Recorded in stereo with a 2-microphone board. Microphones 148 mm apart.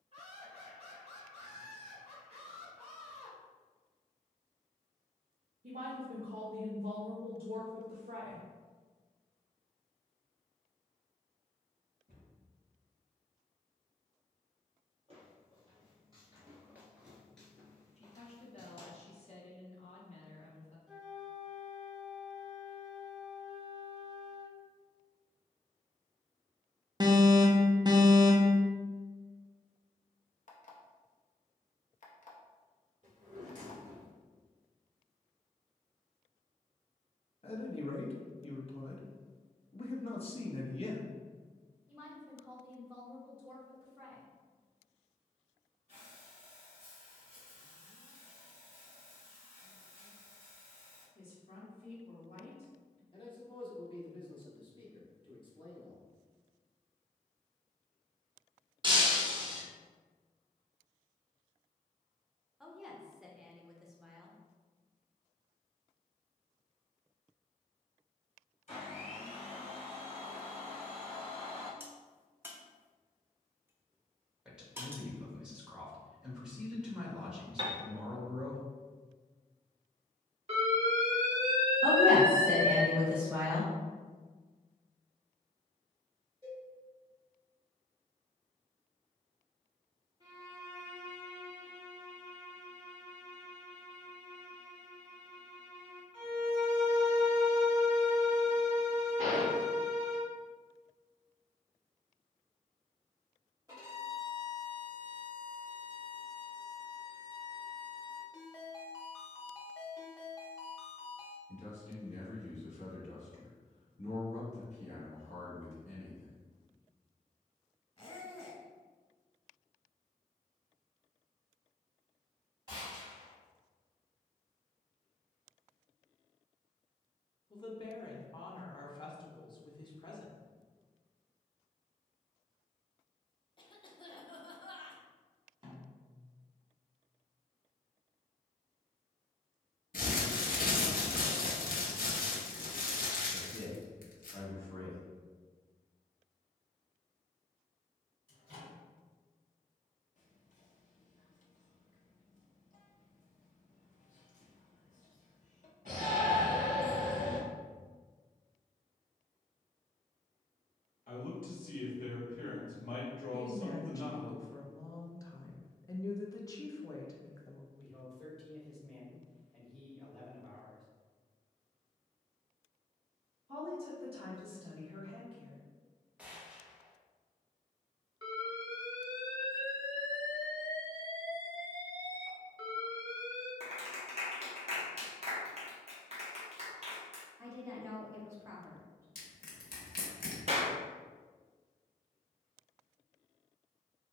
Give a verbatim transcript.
He might have been called the invulnerable dwarf of the fray. She touched the bell as she said in an odd manner out of the At any rate, he replied, we have not seen any yet. He might have been called the invulnerable dwarf of the fray. His front feet were white? And I suppose it will be the business of the speaker to explain all. Oh yes, said Annie with a smile. Leave of Missus Croft and proceeded to my lodgings at the Marlborough. Oh yes, said Annie with a smile. Dusty never use a feather duster, nor rub the piano hard with anything. Will the Baron honor our festivals with his present? I'm afraid. I looked to see if their appearance might draw We've some of the number. Chicago for a long time, and knew that the chief way to make them. We know thirteen of his men, and he eleven of ours. Holly took the time to study her headgear. I did not know it was proper.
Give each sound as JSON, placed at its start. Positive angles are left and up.
{"t": 0.1, "sound": "laughter", "side_deg": -45, "distance_m": 1.3}
{"t": 5.6, "sound": "a woman speaking", "side_deg": -75, "distance_m": 0.5}
{"t": 12.1, "sound": "a cupboard door", "side_deg": -65, "distance_m": 1.5}
{"t": 15.1, "sound": "footsteps", "side_deg": -40, "distance_m": 1.6}
{"t": 18.0, "sound": "a woman speaking", "side_deg": 45, "distance_m": 0.8}
{"t": 20.9, "sound": "a flute", "side_deg": -5, "distance_m": 0.6}
{"t": 27.0, "sound": "an alarm", "side_deg": -30, "distance_m": 0.5}
{"t": 30.5, "sound": "an alarm clock", "side_deg": 55, "distance_m": 0.6}
{"t": 33.0, "sound": "a drawer", "side_deg": -55, "distance_m": 1.1}
{"t": 37.4, "sound": "a man speaking", "side_deg": 40, "distance_m": 0.7}
{"t": 41.9, "sound": "a woman speaking", "side_deg": -15, "distance_m": 1.4}
{"t": 45.9, "sound": "breathing", "side_deg": -45, "distance_m": 1.9}
{"t": 51.1, "sound": "a woman speaking", "side_deg": 50, "distance_m": 1.0}
{"t": 53.1, "sound": "a man speaking", "side_deg": 35, "distance_m": 0.9}
{"t": 58.8, "sound": "breaking glass", "side_deg": -35, "distance_m": 0.7}
{"t": 62.6, "sound": "a woman speaking", "side_deg": 0, "distance_m": 0.6}
{"t": 68.7, "sound": "a blender", "side_deg": 50, "distance_m": 1.2}
{"t": 71.8, "sound": "a crack", "side_deg": -15, "distance_m": 0.5}
{"t": 74.5, "sound": "a man speaking", "side_deg": -5, "distance_m": 1.1}
{"t": 77.6, "sound": "a piano", "side_deg": -35, "distance_m": 0.6}
{"t": 80.5, "sound": "an alarm", "side_deg": -50, "distance_m": 1.8}
{"t": 81.8, "sound": "a woman speaking", "side_deg": -10, "distance_m": 0.9}
{"t": 86.4, "sound": "a cowbell", "side_deg": -40, "distance_m": 1.8}
{"t": 90.2, "sound": "a violin", "side_deg": -30, "distance_m": 0.9}
{"t": 96.1, "sound": "a violin", "side_deg": -10, "distance_m": 1.3}
{"t": 99.2, "sound": "a gunshot", "side_deg": -60, "distance_m": 1.1}
{"t": 103.7, "sound": "a violin", "side_deg": -25, "distance_m": 1.5}
{"t": 108.3, "sound": "a ringtone", "side_deg": 20, "distance_m": 0.8}
{"t": 111.5, "sound": "a man speaking", "side_deg": 55, "distance_m": 1.3}
{"t": 118.0, "sound": "a squeak", "side_deg": 35, "distance_m": 1.2}
{"t": 122.7, "sound": "a gunshot", "side_deg": -30, "distance_m": 1.7}
{"t": 127.5, "sound": "a woman speaking", "side_deg": 30, "distance_m": 0.7}
{"t": 133.6, "sound": "a cough", "side_deg": 35, "distance_m": 0.6}
{"t": 135.6, "sound": "a snare drum", "side_deg": -35, "distance_m": 1.3}
{"t": 139.9, "sound": "crumpling", "side_deg": 70, "distance_m": 0.7}
{"t": 143.3, "sound": "a man speaking", "side_deg": 20, "distance_m": 1.2}
{"t": 148.3, "sound": "a microwave", "side_deg": -40, "distance_m": 2.0}
{"t": 150.2, "sound": "whispering", "side_deg": 55, "distance_m": 0.5}
{"t": 155.8, "sound": "a shout", "side_deg": -70, "distance_m": 1.5}
{"t": 161.1, "sound": "a man speaking", "side_deg": 65, "distance_m": 0.8}
{"t": 163.3, "sound": "a woman speaking", "side_deg": 25, "distance_m": 0.5}
{"t": 167.8, "sound": "a man speaking", "side_deg": 0, "distance_m": 1.2}
{"t": 173.5, "sound": "a woman speaking", "side_deg": -40, "distance_m": 1.1}
{"t": 176.2, "sound": "a gunshot", "side_deg": -10, "distance_m": 0.7}
{"t": 178.2, "sound": "an alarm", "side_deg": -30, "distance_m": 1.4}
{"t": 183.6, "sound": "a clap", "side_deg": -45, "distance_m": 0.8}
{"t": 187.4, "sound": "a woman speaking", "side_deg": -20, "distance_m": 0.6}
{"t": 189.2, "sound": "crushing", "side_deg": 80, "distance_m": 0.8}
{"t": 190.5, "sound": "a clap", "side_deg": -45, "distance_m": 0.6}